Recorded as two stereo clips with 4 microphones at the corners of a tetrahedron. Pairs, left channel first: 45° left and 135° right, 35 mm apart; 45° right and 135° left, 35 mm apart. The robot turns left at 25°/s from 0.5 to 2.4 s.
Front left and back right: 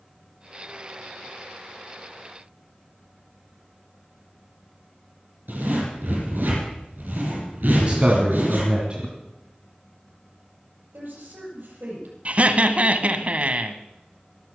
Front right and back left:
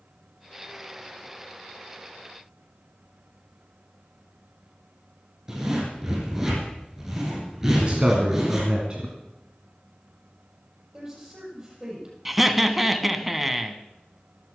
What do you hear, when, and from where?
5.5 s a zipper: 150° right, 7.5 m
7.7 s a man speaking: straight behind, 2.5 m
10.9 s a woman speaking: 155° right, 8 m
12.2 s laughter: 145° right, 1.2 m